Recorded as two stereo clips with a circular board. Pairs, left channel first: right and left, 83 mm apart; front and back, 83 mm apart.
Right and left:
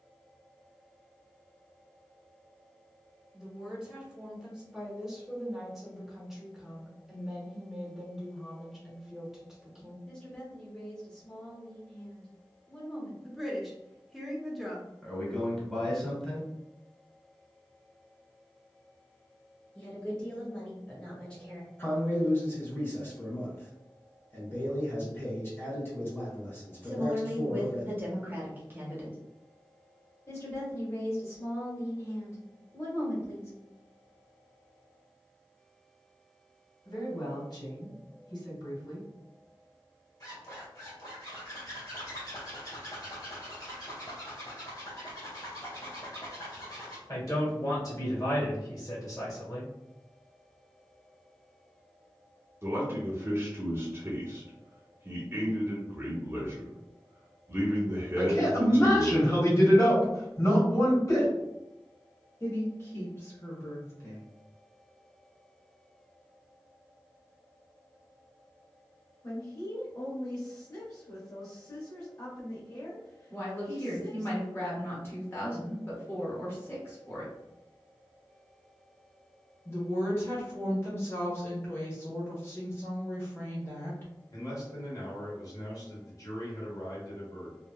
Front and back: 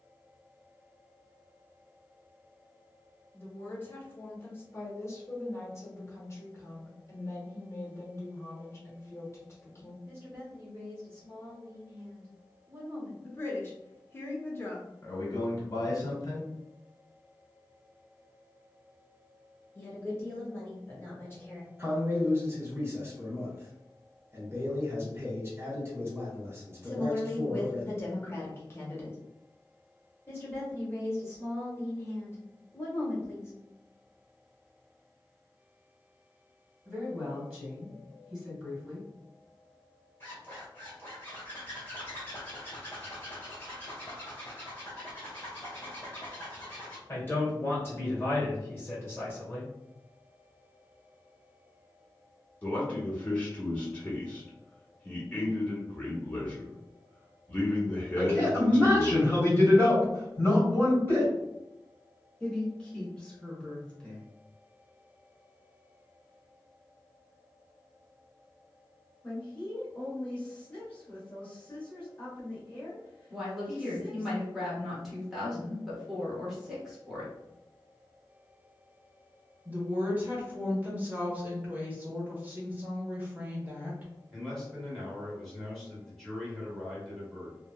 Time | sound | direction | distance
3.3 | a woman speaking | 25° left | 0.9 m
4.7 | a woman speaking | 10° left | 1.0 m
10.1 | a woman speaking | 160° right | 1.3 m
13.2 | a woman speaking | 5° left | 0.8 m
15.0 | a man speaking | 5° right | 1.2 m
19.8 | a woman speaking | 20° right | 1.5 m
21.8 | a man speaking | 140° right | 1.4 m
26.8 | a woman speaking | 40° left | 1.1 m
30.3 | a woman speaking | 50° right | 1.7 m
36.9 | a woman speaking | 95° right | 2.0 m
40.2 | a zipper | 60° right | 1.6 m
47.1 | a man speaking | 60° right | 1.7 m
52.6 | a man speaking | 60° left | 0.9 m
58.2 | a man speaking | 50° right | 1.9 m
62.4 | a woman speaking | 70° right | 0.8 m
69.2 | a woman speaking | 70° right | 1.2 m
73.3 | a woman speaking | 100° right | 1.2 m
79.7 | a woman speaking | 125° right | 1.3 m
84.3 | a man speaking | 85° right | 1.5 m